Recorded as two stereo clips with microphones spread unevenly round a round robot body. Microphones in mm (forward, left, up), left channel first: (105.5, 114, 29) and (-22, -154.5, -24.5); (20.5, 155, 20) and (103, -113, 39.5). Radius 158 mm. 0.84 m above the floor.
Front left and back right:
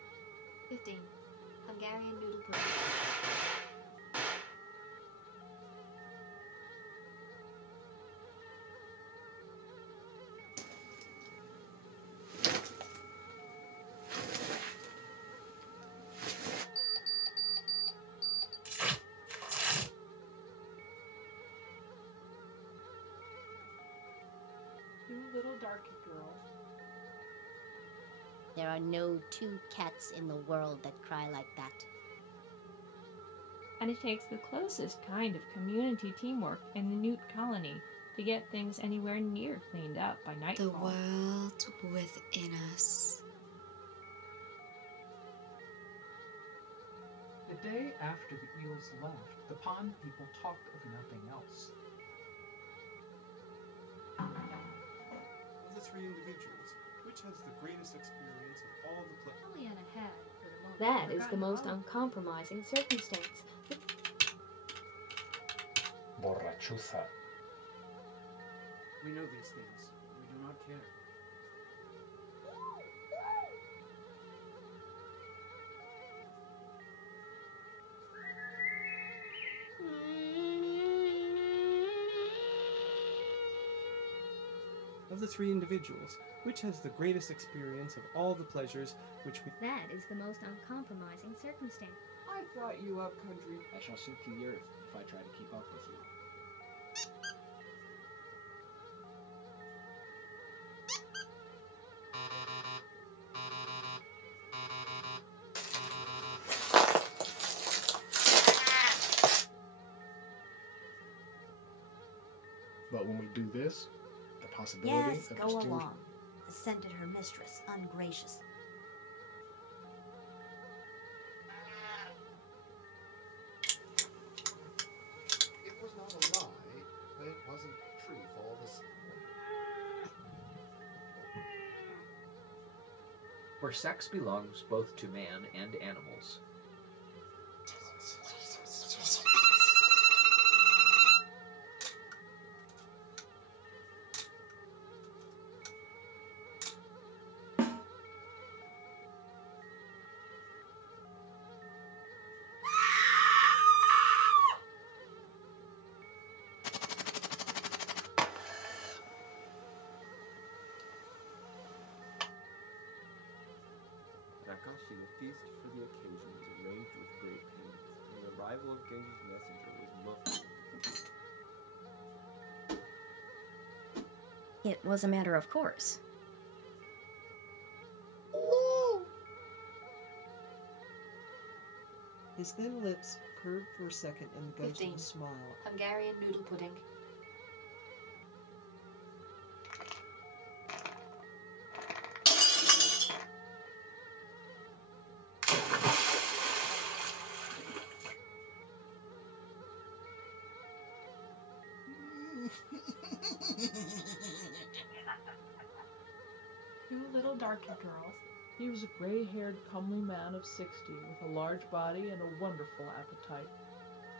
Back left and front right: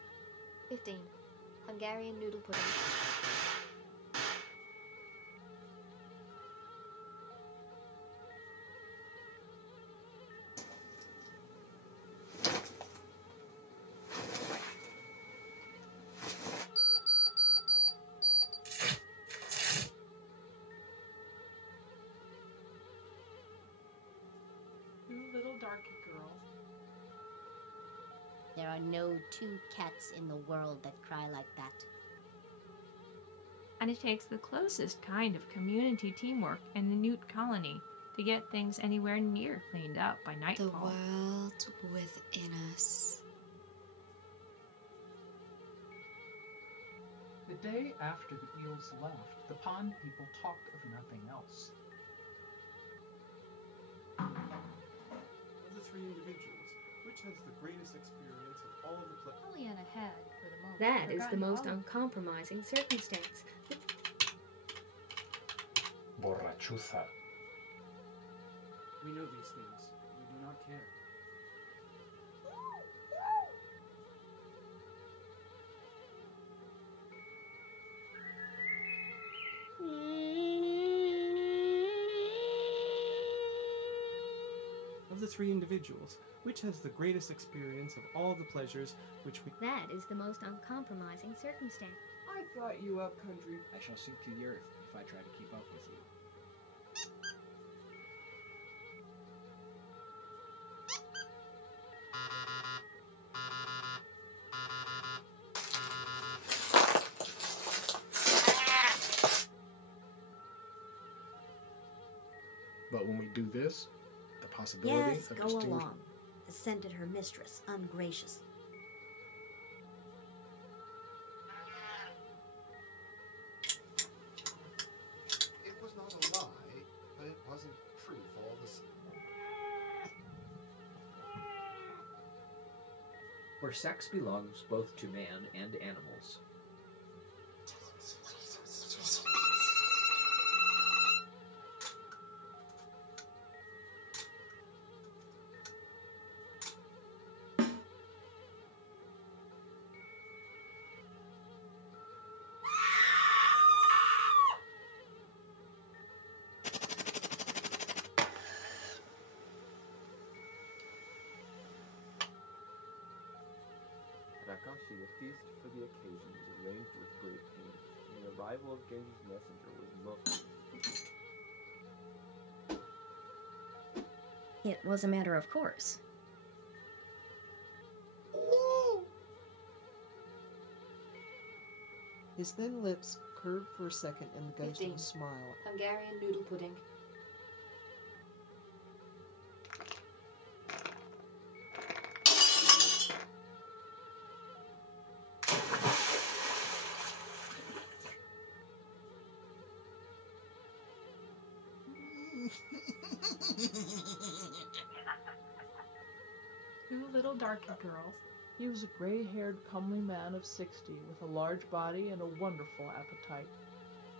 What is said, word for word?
fifteen. Hungarian noodle pudding. Little darky girl. There are no two cats in the world that cry like that. And it takes the closest kind of community teamwork in the newt colony to get things anywhere near cleaned up by nightfall. The world within us. The day after the eels left, the pond people talked of nothing else. Of the three individuals, which has the greatest experience of all the players? Eliana had, for the moment, that is the most uncompromising circumstance. Borrachuza. We know these things, but we do not care. Of the three individuals, which has the greatest experience of all the pleasures which we... That is the most uncompromising circumstance. I brought you up, country. I shall sink to the earth if I try to keep up with you. But when we do this, the possibility yes, of go along, assented her mistress, ungracious. It was not a lie, but it wasn't truth all the same. For sex belongs both to man and animals. Rakashi, the feast for the occasion, was arranged with great pains, and the arrival of Genji's messenger was most... It was a matter of course. Ooh! His thin lips curved for a second in the ghost of a smile. Hungarian noodle pudding. Two little darky girls. He was a gray-haired, comely man of sixty, with a large body and a wonderful appetite.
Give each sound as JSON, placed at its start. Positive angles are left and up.
{"t": 0.7, "sound": "a woman speaking", "azimuth_deg": 20, "distance_m": 1.2}
{"t": 2.5, "sound": "a gunshot", "azimuth_deg": -30, "distance_m": 0.9}
{"t": 10.6, "sound": "a whoosh", "azimuth_deg": -175, "distance_m": 0.6}
{"t": 16.8, "sound": "an alarm clock", "azimuth_deg": 80, "distance_m": 1.2}
{"t": 18.6, "sound": "tearing paper", "azimuth_deg": -25, "distance_m": 1.1}
{"t": 25.1, "sound": "a woman speaking", "azimuth_deg": 140, "distance_m": 1.6}
{"t": 28.6, "sound": "a woman speaking", "azimuth_deg": -105, "distance_m": 0.5}
{"t": 33.8, "sound": "a woman speaking", "azimuth_deg": 140, "distance_m": 0.6}
{"t": 40.6, "sound": "a woman speaking", "azimuth_deg": -100, "distance_m": 0.7}
{"t": 47.5, "sound": "a woman speaking", "azimuth_deg": 105, "distance_m": 1.3}
{"t": 54.2, "sound": "a running tap", "azimuth_deg": 95, "distance_m": 0.7}
{"t": 55.6, "sound": "a man speaking", "azimuth_deg": -170, "distance_m": 1.1}
{"t": 59.4, "sound": "a woman speaking", "azimuth_deg": 35, "distance_m": 1.6}
{"t": 60.8, "sound": "a woman speaking", "azimuth_deg": -15, "distance_m": 1.0}
{"t": 62.8, "sound": "typing on a keyboard", "azimuth_deg": -60, "distance_m": 1.7}
{"t": 66.2, "sound": "a man speaking", "azimuth_deg": 145, "distance_m": 2.0}
{"t": 69.0, "sound": "a man speaking", "azimuth_deg": -155, "distance_m": 1.4}
{"t": 72.4, "sound": "a bird", "azimuth_deg": 140, "distance_m": 0.7}
{"t": 78.1, "sound": "a bird", "azimuth_deg": 35, "distance_m": 0.8}
{"t": 79.8, "sound": "singing", "azimuth_deg": 55, "distance_m": 0.5}
{"t": 85.1, "sound": "a man speaking", "azimuth_deg": -90, "distance_m": 0.6}
{"t": 89.6, "sound": "a woman speaking", "azimuth_deg": 125, "distance_m": 0.6}
{"t": 92.3, "sound": "a woman speaking", "azimuth_deg": -175, "distance_m": 1.1}
{"t": 93.7, "sound": "a man speaking", "azimuth_deg": -85, "distance_m": 1.1}
{"t": 97.0, "sound": "a squeak", "azimuth_deg": 0, "distance_m": 0.6}
{"t": 102.1, "sound": "an alarm clock", "azimuth_deg": 140, "distance_m": 2.0}
{"t": 105.5, "sound": "footsteps", "azimuth_deg": 110, "distance_m": 1.3}
{"t": 108.4, "sound": "a cat meowing", "azimuth_deg": 10, "distance_m": 0.6}
{"t": 112.9, "sound": "a man speaking", "azimuth_deg": 130, "distance_m": 1.0}
{"t": 114.8, "sound": "a woman speaking", "azimuth_deg": 60, "distance_m": 1.1}
{"t": 121.5, "sound": "a cat meowing", "azimuth_deg": 160, "distance_m": 1.5}
{"t": 123.6, "sound": "crushing", "azimuth_deg": -150, "distance_m": 1.3}
{"t": 125.6, "sound": "a man speaking", "azimuth_deg": 145, "distance_m": 2.0}
{"t": 128.9, "sound": "a cat meowing", "azimuth_deg": 125, "distance_m": 1.6}
{"t": 133.6, "sound": "a man speaking", "azimuth_deg": 180, "distance_m": 1.3}
{"t": 137.7, "sound": "whispering", "azimuth_deg": -125, "distance_m": 1.5}
{"t": 139.2, "sound": "a violin", "azimuth_deg": -165, "distance_m": 0.6}
{"t": 141.8, "sound": "a camera shutter", "azimuth_deg": -165, "distance_m": 1.9}
{"t": 147.6, "sound": "a snare drum", "azimuth_deg": -45, "distance_m": 1.0}
{"t": 152.6, "sound": "a scream", "azimuth_deg": -145, "distance_m": 1.8}
{"t": 156.6, "sound": "typing on a keyboard", "azimuth_deg": 40, "distance_m": 0.6}
{"t": 158.2, "sound": "a crack", "azimuth_deg": -40, "distance_m": 0.9}
{"t": 164.4, "sound": "a man speaking", "azimuth_deg": -160, "distance_m": 0.9}
{"t": 170.3, "sound": "a rattle", "azimuth_deg": 160, "distance_m": 0.9}
{"t": 172.7, "sound": "a whoosh", "azimuth_deg": -160, "distance_m": 2.0}
{"t": 174.6, "sound": "a woman speaking", "azimuth_deg": -115, "distance_m": 0.5}
{"t": 178.3, "sound": "a bird", "azimuth_deg": -35, "distance_m": 1.0}
{"t": 182.4, "sound": "a woman speaking", "azimuth_deg": 120, "distance_m": 0.6}
{"t": 184.6, "sound": "a woman speaking", "azimuth_deg": -145, "distance_m": 1.5}
{"t": 189.6, "sound": "a crack", "azimuth_deg": 55, "distance_m": 0.9}
{"t": 192.2, "sound": "breaking glass", "azimuth_deg": 135, "distance_m": 2.0}
{"t": 195.4, "sound": "a splash", "azimuth_deg": -155, "distance_m": 2.0}
{"t": 201.9, "sound": "laughter", "azimuth_deg": 135, "distance_m": 0.8}
{"t": 206.9, "sound": "a woman speaking", "azimuth_deg": 90, "distance_m": 1.2}
{"t": 208.6, "sound": "a woman speaking", "azimuth_deg": -10, "distance_m": 0.8}